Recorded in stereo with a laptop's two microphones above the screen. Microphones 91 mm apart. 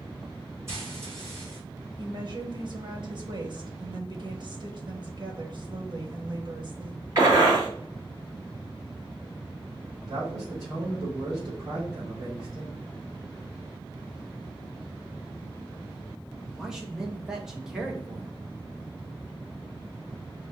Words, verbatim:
He measured these around his waist and then began to stitch them together slowly and laboriously. Doubtless the tone of the words deprived them of any sting. Why should men fetch and carry for him?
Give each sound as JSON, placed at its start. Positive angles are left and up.
{"t": 0.7, "sound": "frying", "side_deg": -30, "distance_m": 2.0}
{"t": 2.0, "sound": "a woman speaking", "side_deg": -50, "distance_m": 1.1}
{"t": 7.2, "sound": "a gunshot", "side_deg": -40, "distance_m": 2.0}
{"t": 10.1, "sound": "a man speaking", "side_deg": -35, "distance_m": 2.5}
{"t": 16.6, "sound": "a man speaking", "side_deg": -5, "distance_m": 0.7}